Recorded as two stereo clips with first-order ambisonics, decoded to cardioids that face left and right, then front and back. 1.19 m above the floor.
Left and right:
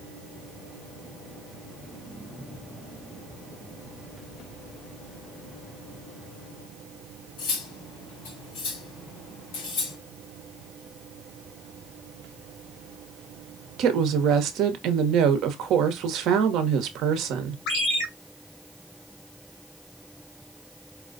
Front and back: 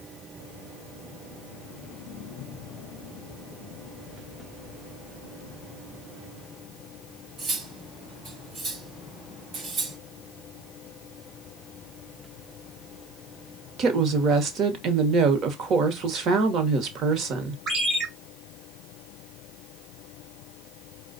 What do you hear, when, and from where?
7.4 s cutlery clinking: 120° left, 3 m
13.8 s a woman speaking: 130° right, 1.1 m
17.7 s a ringtone: 115° left, 2 m